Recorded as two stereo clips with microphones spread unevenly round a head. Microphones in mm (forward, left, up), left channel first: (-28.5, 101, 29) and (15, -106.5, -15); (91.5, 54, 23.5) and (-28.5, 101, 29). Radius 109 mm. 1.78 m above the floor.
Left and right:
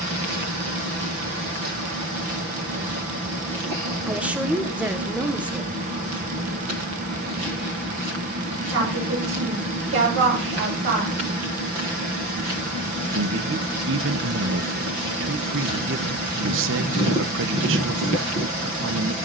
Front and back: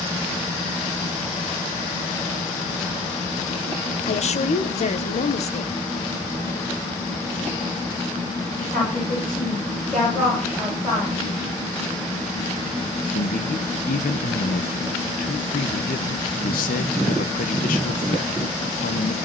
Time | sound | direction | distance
4.1 | a woman speaking | 5° left | 1.7 m
8.7 | a woman speaking | 110° right | 10 m
13.1 | a man speaking | 45° right | 1.5 m